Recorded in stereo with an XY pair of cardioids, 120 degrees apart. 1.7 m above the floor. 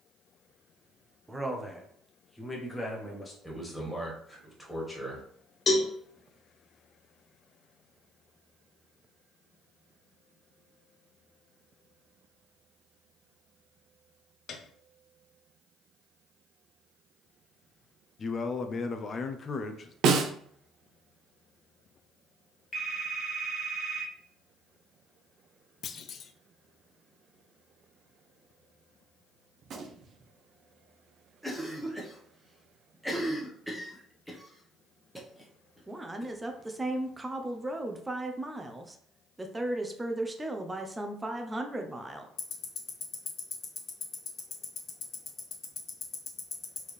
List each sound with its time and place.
1.3 s a man speaking: 10° right, 1.0 m; by 3.3 s 15° left, 2 m
3.4 s a man speaking: 5° left, 2.5 m
5.7 s a cowbell: 35° left, 1.2 m
14.5 s a piano: 55° left, 0.7 m
18.2 s a man speaking: 35° left, 0.7 m
20.0 s a snare drum: 65° right, 0.7 m
22.7 s a phone ringing: 35° left, 1.9 m
25.8 s a clunk: 50° left, 0.5 m
29.6 s a gunshot: 55° right, 0.8 m
31.4 s a cough: straight ahead, 1.2 m
35.9 s a woman speaking: 10° right, 0.7 m
42.4 s ticking: 40° left, 1.0 m